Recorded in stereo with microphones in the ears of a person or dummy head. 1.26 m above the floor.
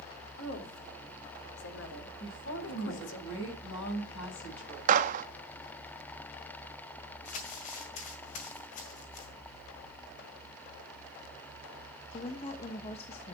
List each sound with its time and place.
0.4 s a woman speaking: 70° left (ahead or behind), 2.5 m
2.2 s a woman speaking: 80° left, 7 m
4.9 s a gunshot: 45° right (ahead or behind), 1.0 m
7.2 s crumpling: 40° left (ahead or behind), 1.8 m
12.1 s a woman speaking: 35° left (ahead or behind), 1.3 m